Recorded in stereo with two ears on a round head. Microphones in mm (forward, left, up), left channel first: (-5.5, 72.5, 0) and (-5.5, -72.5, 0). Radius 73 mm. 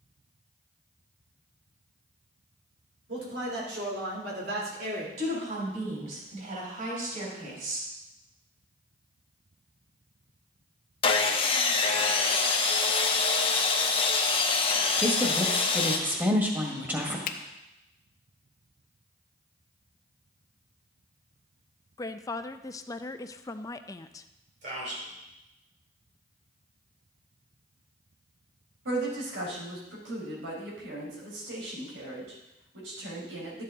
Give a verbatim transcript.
Multiply that shoreline by the vast area. Stood upon beams and had a high staircase. Taste of this, it is the Spanish wine, which I forgot. Grandfather, this letter is from my aunt. Thousand. Further discussion was precluded by the appearance of a station carriage, which turned in at the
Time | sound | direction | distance
3.1 | a man speaking | 75° right (ahead or behind) | 4 m
5.2 | a woman speaking | 50° right (ahead or behind) | 5 m
11.0 | sawing | 35° left (ahead or behind) | 1.1 m
15.0 | a woman speaking | 10° right (ahead or behind) | 1.7 m
17.3 | a finger snap | 50° left (ahead or behind) | 0.6 m
22.0 | a woman speaking | 20° left (ahead or behind) | 0.5 m
24.6 | a man speaking | 50° right (ahead or behind) | 4 m
28.9 | a woman speaking | 80° right | 4 m